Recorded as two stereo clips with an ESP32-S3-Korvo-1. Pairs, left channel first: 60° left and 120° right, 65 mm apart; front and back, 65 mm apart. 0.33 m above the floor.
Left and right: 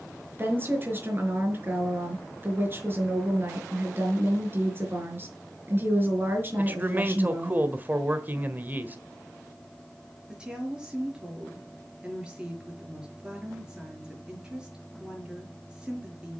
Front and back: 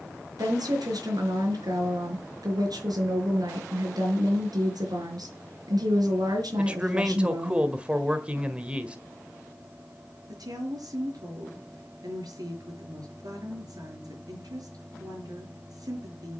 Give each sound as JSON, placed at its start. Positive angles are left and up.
{"t": 0.4, "sound": "a woman speaking", "azimuth_deg": -175, "distance_m": 4.5}
{"t": 6.6, "sound": "a man speaking", "azimuth_deg": -125, "distance_m": 1.3}
{"t": 10.3, "sound": "a woman speaking", "azimuth_deg": 165, "distance_m": 5.5}